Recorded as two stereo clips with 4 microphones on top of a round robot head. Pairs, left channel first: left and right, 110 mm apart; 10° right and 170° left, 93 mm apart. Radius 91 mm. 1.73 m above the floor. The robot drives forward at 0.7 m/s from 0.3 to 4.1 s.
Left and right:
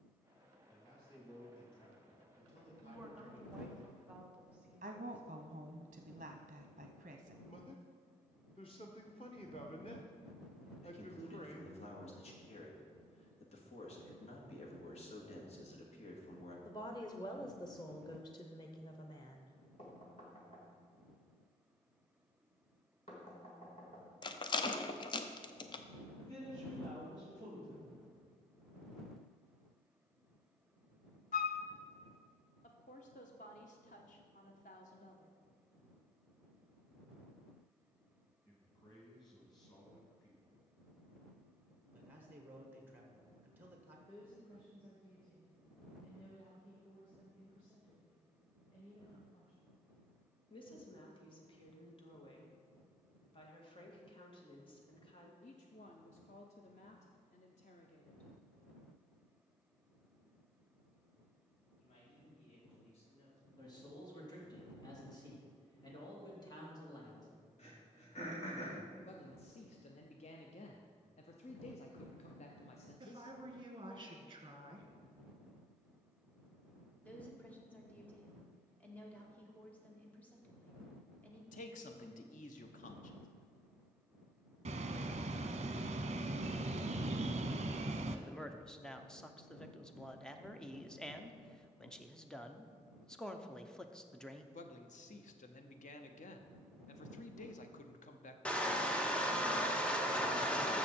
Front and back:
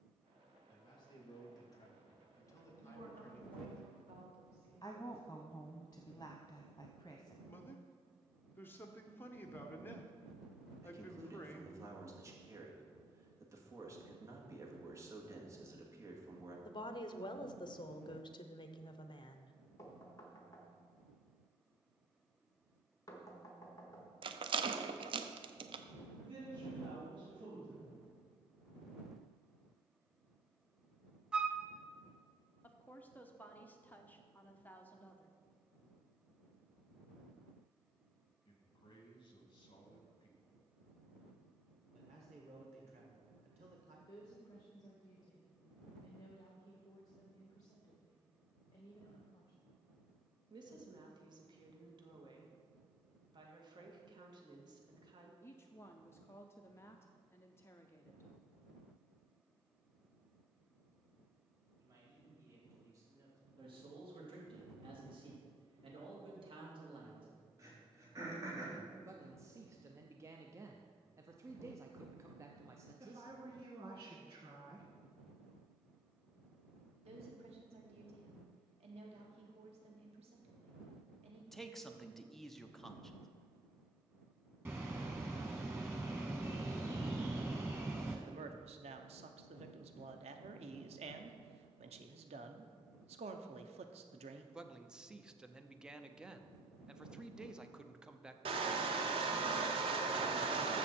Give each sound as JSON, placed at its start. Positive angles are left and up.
{"t": 0.7, "sound": "a man speaking", "azimuth_deg": 30, "distance_m": 3.0}
{"t": 2.8, "sound": "a woman speaking", "azimuth_deg": -160, "distance_m": 1.6}
{"t": 4.8, "sound": "a woman speaking", "azimuth_deg": -80, "distance_m": 0.6}
{"t": 7.5, "sound": "a man speaking", "azimuth_deg": 45, "distance_m": 0.8}
{"t": 10.8, "sound": "a man speaking", "azimuth_deg": 115, "distance_m": 2.0}
{"t": 16.6, "sound": "a woman speaking", "azimuth_deg": 30, "distance_m": 0.8}
{"t": 19.8, "sound": "knocking", "azimuth_deg": 40, "distance_m": 1.3}
{"t": 24.2, "sound": "a rattle", "azimuth_deg": 140, "distance_m": 0.7}
{"t": 26.2, "sound": "a woman speaking", "azimuth_deg": 145, "distance_m": 4.5}
{"t": 31.3, "sound": "a flute", "azimuth_deg": 90, "distance_m": 0.7}
{"t": 32.6, "sound": "a woman speaking", "azimuth_deg": 60, "distance_m": 1.0}
{"t": 38.5, "sound": "a man speaking", "azimuth_deg": 30, "distance_m": 2.5}
{"t": 41.9, "sound": "a man speaking", "azimuth_deg": -165, "distance_m": 1.3}
{"t": 44.1, "sound": "a woman speaking", "azimuth_deg": 35, "distance_m": 1.6}
{"t": 50.5, "sound": "a woman speaking", "azimuth_deg": 130, "distance_m": 2.0}
{"t": 55.4, "sound": "a woman speaking", "azimuth_deg": 55, "distance_m": 0.6}
{"t": 61.8, "sound": "a man speaking", "azimuth_deg": 115, "distance_m": 3.5}
{"t": 63.6, "sound": "a man speaking", "azimuth_deg": 140, "distance_m": 3.0}
{"t": 67.6, "sound": "throat clearing", "azimuth_deg": 115, "distance_m": 3.5}
{"t": 69.0, "sound": "a man speaking", "azimuth_deg": 110, "distance_m": 0.7}
{"t": 73.0, "sound": "a woman speaking", "azimuth_deg": -140, "distance_m": 1.9}
{"t": 77.0, "sound": "a woman speaking", "azimuth_deg": 165, "distance_m": 2.0}
{"t": 81.5, "sound": "a man speaking", "azimuth_deg": 75, "distance_m": 1.0}
{"t": 84.7, "sound": "a bird", "azimuth_deg": -115, "distance_m": 0.8}
{"t": 88.3, "sound": "a man speaking", "azimuth_deg": 175, "distance_m": 0.7}
{"t": 94.5, "sound": "a man speaking", "azimuth_deg": 90, "distance_m": 0.9}
{"t": 98.5, "sound": "crushing", "azimuth_deg": 165, "distance_m": 0.7}